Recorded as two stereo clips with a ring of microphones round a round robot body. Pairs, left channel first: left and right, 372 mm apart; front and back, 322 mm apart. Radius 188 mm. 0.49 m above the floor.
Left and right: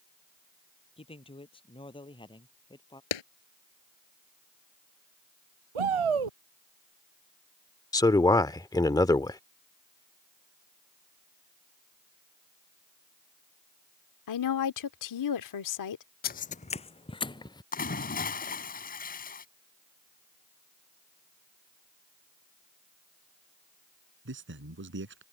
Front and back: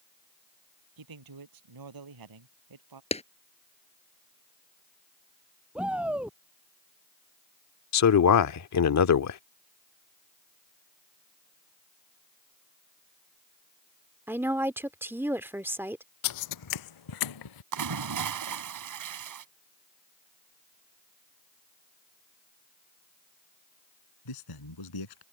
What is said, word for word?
Keeping to its northerly heading, it fought. So do I, in another way. I know I took to you at first sight. This then was the exp-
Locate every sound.
1.0 s a man speaking: 165° left; by 3.0 s 170° left
3.1 s a clap: 70° left
5.8 s a shout: 95° right
7.9 s a man speaking: 10° left
14.3 s a woman speaking: 100° left
16.2 s footsteps: 25° left; by 17.6 s 10° left
17.7 s a splash: 155° left
24.2 s a man speaking: 30° right